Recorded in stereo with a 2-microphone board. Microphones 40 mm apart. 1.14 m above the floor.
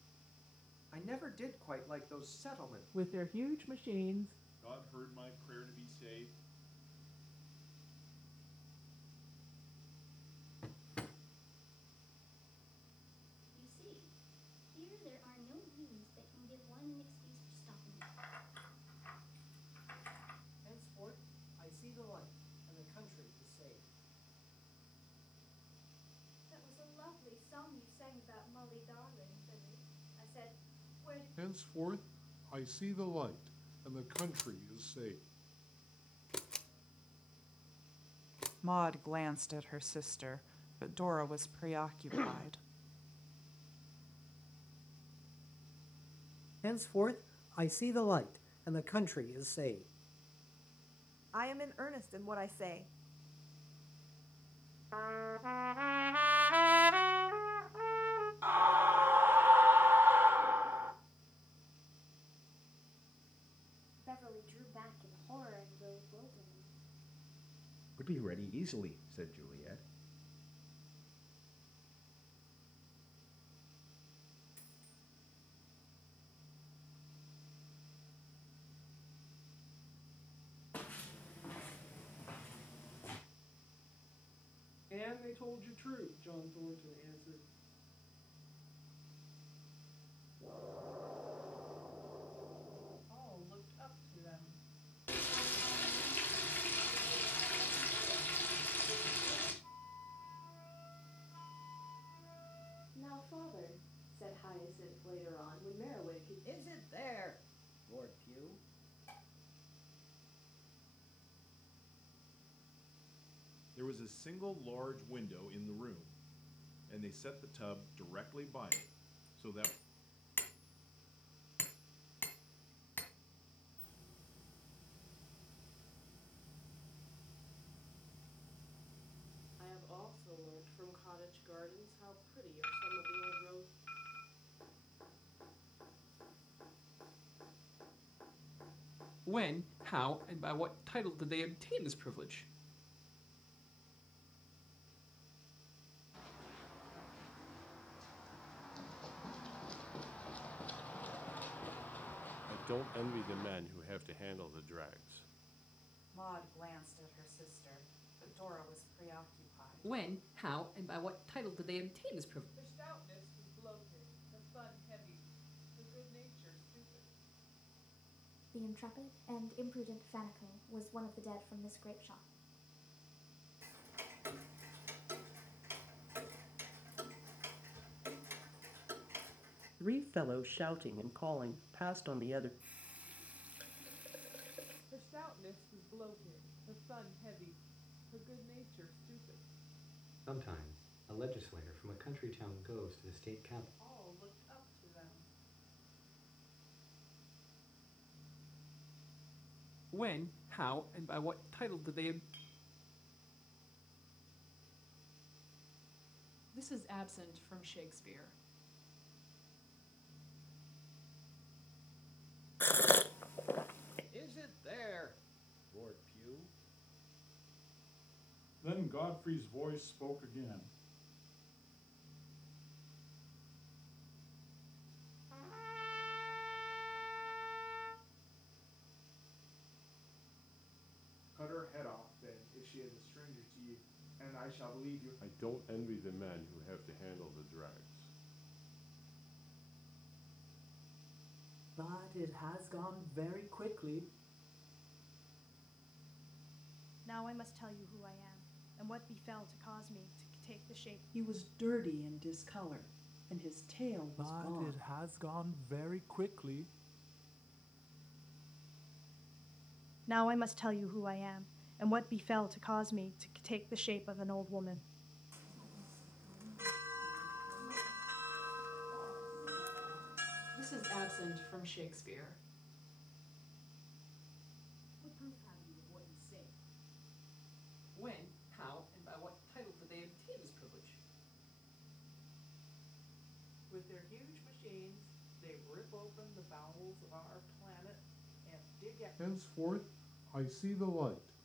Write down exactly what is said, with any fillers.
I never did quite like those settlements. With their huge machines. God heard my prayer to be saved. You see, here there are no views that can give one an excuse for stopping. Henceforth, I see the light, and the country is saved. That was a lovely song you sang about Molly Darling, Billy. I said, where... Henceforth, I see the light, and the country is saved. Maud glanced at her sister, but Dora was preoccupied. Henceforth, I see the light, and the country is saved. I am in earnest in what I say. Beverly drew back in horror and bewilderment. Would be ready easily, said Juliet. And they told you true, John Thornton answered. All looked up to them. Now, Father, said Hyacinth later on when Merriwick... Is it there, Lord Pugh? There was a single large window in the room, and they set the tub directly by it, so that... I have also learned from Cottage Gardens how pretty are some of the old roses. When, how, and by what title did they obtain this privilege? Don't envy the men who have to handle the drags. Maud glanced at her sister, but Dora was preoccupied. When, how, and by what title did they obtain this privilege? The stoutness was bloated, the fun heavy, the good nature stupid. The intrepid and imprudent Fanaco was one of the dead from this grape shop. Three fellows shouting and calling passed on the other. Her stoutness was bloated, her fun heavy, her good nature stupid. Sometimes a legislator from a country town goes to the state capitol. All looked up to them. When, how, and by what title did they... This is absent from Shakespeare. Is it there, Lord Pugh? Then Godfrey's voice spoke again. Cut her head off, then, if she is a stranger to you, and I shall believe you. I don't envy the men who have to handle the drags. But it has gone very quickly. Now I must tell you who I am, and what befell to cause me to take the shape. He was dirty and discolored, and his tail was but gone. But it has gone very quickly. Now I must tell you who I am, and what befell to cause me to take the shape of an old woman. This is absent from Shakespeare. What proof have you of what you say? When, how, and by what title did they obtain this privilege? With their huge machines, they rip open the bowels of our planet and dig at... Henceforth, I see the light,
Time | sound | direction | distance
0.9 | a man speaking | centre (ahead or behind) | 2 m
2.9 | a woman speaking | 45° right (ahead or behind) | 0.6 m
4.6 | a man speaking | 15° left (ahead or behind) | 2.5 m
10.6 | a drawer | 30° left (ahead or behind) | 1.5 m
13.5 | a woman speaking | 15° left (ahead or behind) | 4.5 m
18.0 | keys jangling | 50° left (ahead or behind) | 2 m
20.6 | a man speaking | 65° left (ahead or behind) | 7.5 m
26.5 | a woman speaking | 50° left (ahead or behind) | 5 m
31.4 | a man speaking | 25° right (ahead or behind) | 0.9 m
34.1 | a camera shutter | 20° left (ahead or behind) | 0.8 m
38.6 | a woman speaking | 20° right (ahead or behind) | 0.5 m
42.1 | a cough | 25° left (ahead or behind) | 1.4 m
46.6 | a man speaking | 70° left (ahead or behind) | 0.7 m
51.3 | a woman speaking | 75° right (ahead or behind) | 0.7 m
54.9 | a trumpet | 40° right (ahead or behind) | 0.5 m
58.4 | a scream | 65° right (ahead or behind) | 1.8 m
64.0 | a woman speaking | 50° right (ahead or behind) | 2.5 m
68.0 | a man speaking | 20° left (ahead or behind) | 0.9 m
74.6 | a dropped coin | 70° left (ahead or behind) | 5 m
80.7 | footsteps | 55° left (ahead or behind) | 5 m
84.9 | a woman speaking | 45° left (ahead or behind) | 2.5 m
90.4 | an explosion | 35° right (ahead or behind) | 2 m
93.1 | a woman speaking | 40° left (ahead or behind) | 5 m
95.1 | frying | 55° left (ahead or behind) | 2.5 m
99.6 | a flute | 45° left (ahead or behind) | 2 m
103.0 | a woman speaking | 60° left (ahead or behind) | 2.5 m
106.5 | a man speaking | 65° left (ahead or behind) | 1.9 m
109.1 | dishes clattering | 75° left (ahead or behind) | 3.5 m
113.8 | a man speaking | 15° left (ahead or behind) | 0.9 m
118.7 | hammering | 55° left (ahead or behind) | 2.0 m
123.8 | a hiss | 65° left (ahead or behind) | 8.5 m
129.6 | a woman speaking | centre (ahead or behind) | 3.5 m
132.6 | an alarm | 45° left (ahead or behind) | 4.5 m
134.6 | dripping | 60° left (ahead or behind) | 6 m
139.3 | a man speaking | 15° left (ahead or behind) | 1.0 m
146.1 | running footsteps | centre (ahead or behind) | 4.5 m
152.5 | a man speaking | 55° right (ahead or behind) | 0.5 m
156.1 | a woman speaking | 70° left (ahead or behind) | 8 m
159.8 | a man speaking | 10° right (ahead or behind) | 1.1 m
162.6 | a woman speaking | 15° left (ahead or behind) | 6.5 m
168.5 | a woman speaking | 70° left (ahead or behind) | 2 m
173.6 | ticking | 80° right | 1.3 m
179.8 | a woman speaking | 70° right (ahead or behind) | 1.1 m
182.6 | a running tap | 35° right (ahead or behind) | 1.3 m
184.9 | a woman speaking | 55° right (ahead or behind) | 1.2 m
190.3 | a man speaking | 25° right (ahead or behind) | 3 m
193.8 | a woman speaking | 60° left (ahead or behind) | 5.5 m
199.9 | a man speaking | 55° left (ahead or behind) | 0.8 m
202.3 | a clink | 65° right (ahead or behind) | 2.5 m
206.5 | a woman speaking | 5° right (ahead or behind) | 1.5 m
212.6 | a gasp | 60° left (ahead or behind) | 0.7 m
214.1 | a man speaking | 20° left (ahead or behind) | 1.5 m
218.6 | a man speaking | 85° left | 2.5 m
225.3 | a trumpet | 25° right (ahead or behind) | 1.4 m
231.3 | a man speaking | 20° left (ahead or behind) | 2.5 m
235.2 | a man speaking | 70° left (ahead or behind) | 0.9 m
241.8 | a man speaking | 85° right | 2 m
247.1 | a woman speaking | 10° left (ahead or behind) | 1.3 m
251.1 | a woman speaking | 10° right (ahead or behind) | 1.9 m
254.2 | a man speaking | 55° right (ahead or behind) | 0.6 m
260.1 | a woman speaking | 25° right (ahead or behind) | 0.6 m
265.3 | a chime | 85° right | 1.2 m
270.5 | a woman speaking | 15° left (ahead or behind) | 4 m
275.0 | a woman speaking | 70° left (ahead or behind) | 8 m
277.9 | a man speaking | 85° left | 5 m
283.7 | a woman speaking | 60° left (ahead or behind) | 5 m
289.2 | a man speaking | 5° right (ahead or behind) | 1.1 m